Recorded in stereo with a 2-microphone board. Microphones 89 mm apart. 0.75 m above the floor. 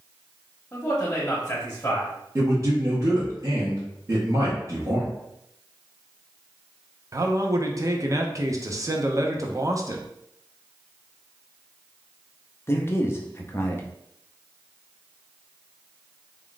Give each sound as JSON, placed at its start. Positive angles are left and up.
{"t": 0.7, "sound": "a man speaking", "side_deg": 25, "distance_m": 1.1}
{"t": 2.4, "sound": "a man speaking", "side_deg": -40, "distance_m": 1.2}
{"t": 7.1, "sound": "a man speaking", "side_deg": -40, "distance_m": 0.6}
{"t": 12.7, "sound": "a man speaking", "side_deg": 30, "distance_m": 0.6}